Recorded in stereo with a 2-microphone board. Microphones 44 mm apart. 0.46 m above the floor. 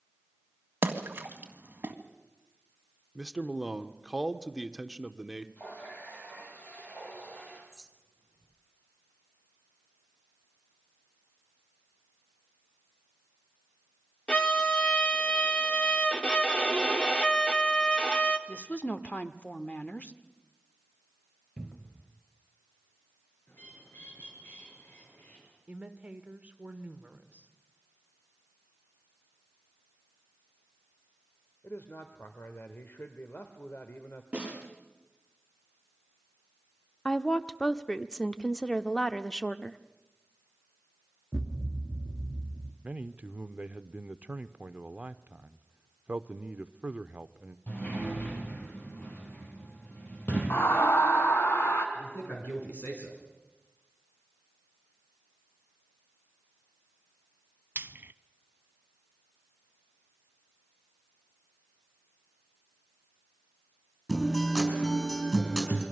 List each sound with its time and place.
0.8 s a splash: 50° right (ahead or behind), 1.9 m
3.1 s a man speaking: 15° right (ahead or behind), 1.0 m
5.6 s a running tap: 40° left (ahead or behind), 8.5 m
7.7 s a bird: 5° left (ahead or behind), 1.7 m
14.3 s a violin: 25° left (ahead or behind), 1.3 m
18.5 s a woman speaking: 35° left (ahead or behind), 1.0 m
21.6 s a cupboard door: 15° left (ahead or behind), 1.6 m
23.5 s a bird: 65° left (ahead or behind), 6 m
25.7 s a woman speaking: 30° right (ahead or behind), 1.7 m
31.6 s a man speaking: 55° left (ahead or behind), 1.3 m
34.3 s a snare drum: 25° right (ahead or behind), 9.5 m
37.0 s a woman speaking: 15° left (ahead or behind), 0.7 m
41.3 s a thud: 5° left (ahead or behind), 2 m
42.8 s a man speaking: 35° right (ahead or behind), 0.8 m
47.7 s a sliding door: 40° left (ahead or behind), 7.5 m
50.5 s a scream: 75° left (ahead or behind), 3.5 m
52.0 s a man speaking: 50° left (ahead or behind), 5.5 m
57.8 s frying: 60° right (ahead or behind), 0.6 m
64.1 s a guitar: 15° left (ahead or behind), 4.5 m